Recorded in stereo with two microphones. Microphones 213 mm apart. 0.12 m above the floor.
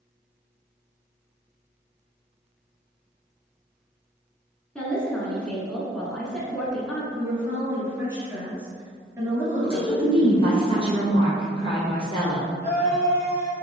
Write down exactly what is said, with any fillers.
Now listen, all you faithful, while I set forth the art you were following first terms, and a little... What do you mean by such a remark? Cried Marcella.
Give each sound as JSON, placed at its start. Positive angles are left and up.
{"t": 4.8, "sound": "a woman speaking", "side_deg": 5, "distance_m": 1.1}
{"t": 7.1, "sound": "a woman speaking", "side_deg": -10, "distance_m": 1.8}
{"t": 9.6, "sound": "a woman speaking", "side_deg": 25, "distance_m": 1.6}
{"t": 12.6, "sound": "a scream", "side_deg": -35, "distance_m": 1.4}